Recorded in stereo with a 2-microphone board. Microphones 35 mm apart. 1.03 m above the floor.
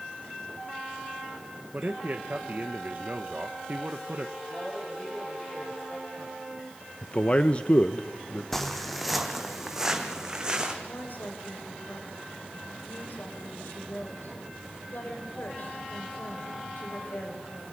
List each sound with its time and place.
1.7 s a man speaking: 50° right (ahead or behind), 1.1 m
4.5 s a man speaking: 20° left (ahead or behind), 7.5 m
7.0 s a man speaking: 35° left (ahead or behind), 0.6 m
8.5 s footsteps: 5° left (ahead or behind), 2 m; by 10.7 s 25° right (ahead or behind), 2.5 m
10.8 s a woman speaking: 65° left (ahead or behind), 5 m